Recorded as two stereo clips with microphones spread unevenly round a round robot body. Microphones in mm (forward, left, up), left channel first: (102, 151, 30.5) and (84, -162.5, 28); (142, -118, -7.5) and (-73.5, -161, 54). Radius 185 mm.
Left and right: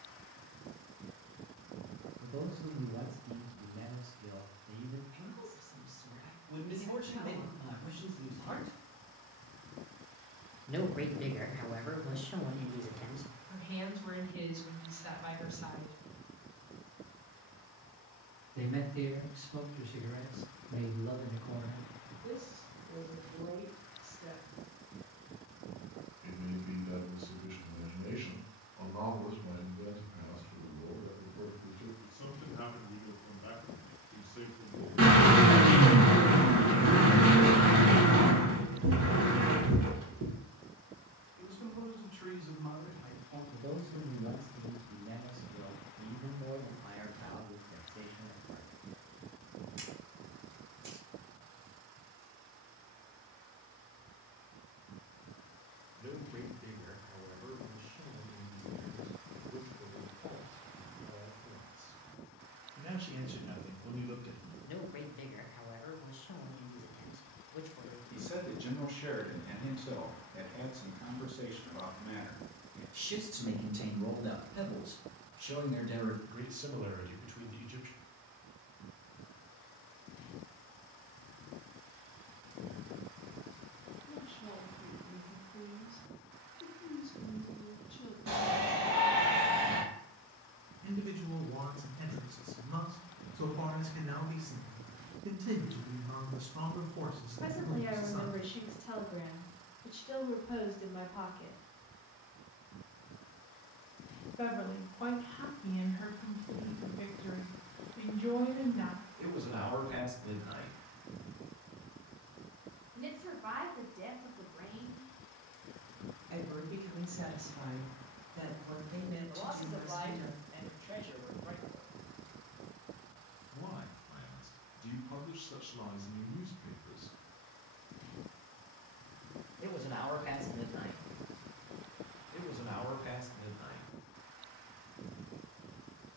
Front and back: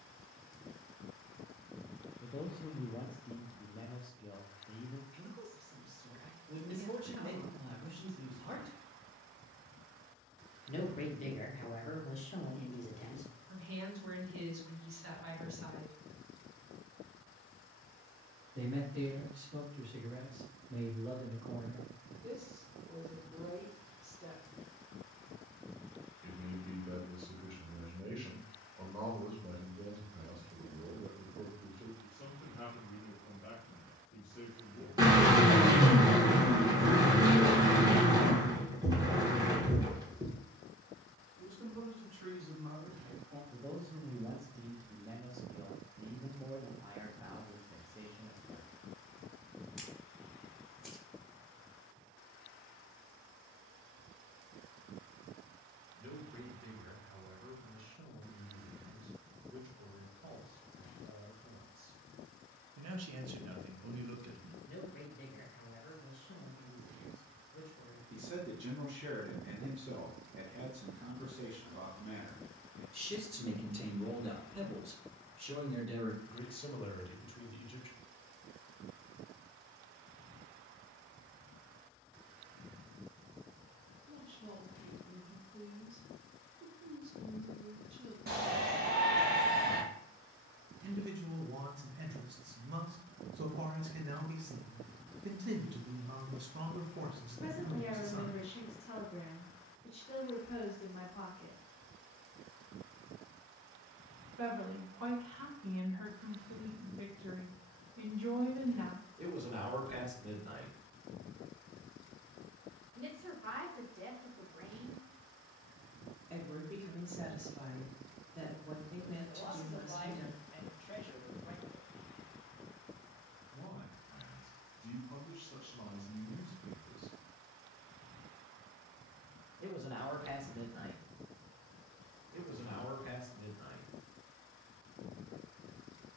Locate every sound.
2.2 s a man speaking: 55° right, 0.6 m
5.1 s a woman speaking: 120° right, 1.4 m
6.5 s a man speaking: 135° right, 1.4 m
10.7 s a man speaking: straight ahead, 0.9 m
13.5 s a woman speaking: 145° right, 1.3 m
18.6 s a man speaking: 130° right, 1.8 m
22.2 s a woman speaking: 90° right, 1.2 m
26.2 s a man speaking: 95° right, 1.3 m
32.0 s a man speaking: 65° left, 1.0 m
35.0 s a drill: 85° right, 1.2 m
41.4 s a man speaking: 140° right, 1.8 m
43.5 s a man speaking: 80° right, 0.8 m
49.8 s a camera shutter: 85° right, 1.0 m
56.0 s a man speaking: 155° right, 1.3 m
62.8 s a man speaking: 170° right, 0.5 m
64.6 s a man speaking: 65° left, 0.7 m
68.1 s a man speaking: 160° left, 1.1 m
72.9 s a man speaking: 100° right, 1.9 m
76.2 s a man speaking: 35° right, 1.1 m
84.1 s a woman speaking: 125° left, 0.6 m
88.3 s a shout: 115° right, 0.9 m
90.8 s a man speaking: 125° right, 0.7 m
97.4 s a woman speaking: 20° left, 0.9 m
104.4 s a woman speaking: 155° left, 0.7 m
109.2 s a man speaking: 105° right, 1.5 m
113.0 s a woman speaking: 150° right, 1.0 m
116.3 s a woman speaking: 105° right, 1.2 m
119.3 s a man speaking: 15° right, 1.2 m
123.5 s a man speaking: 70° left, 0.6 m
129.6 s a man speaking: 150° left, 0.6 m
132.3 s a man speaking: 140° left, 0.5 m